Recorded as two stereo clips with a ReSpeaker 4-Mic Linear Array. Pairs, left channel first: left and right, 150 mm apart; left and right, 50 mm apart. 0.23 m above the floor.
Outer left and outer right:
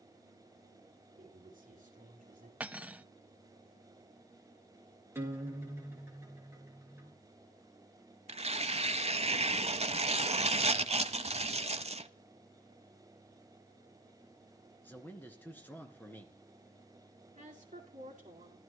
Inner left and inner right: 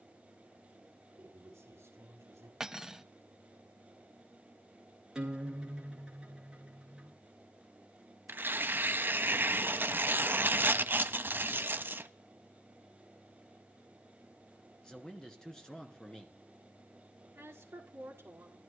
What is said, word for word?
The wind is too strong for me. As for poor Tom,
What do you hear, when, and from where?
1.2 s a man speaking: 65° right (ahead or behind), 8 m; by 2.5 s 60° right (ahead or behind), 7 m
2.6 s cutlery clinking: 10° right (ahead or behind), 0.5 m
5.2 s a guitar: 15° right (ahead or behind), 4.5 m
8.3 s tearing paper: 45° right (ahead or behind), 0.7 m
14.8 s a man speaking: 10° left (ahead or behind), 2.5 m
17.4 s a woman speaking: 50° right (ahead or behind), 4 m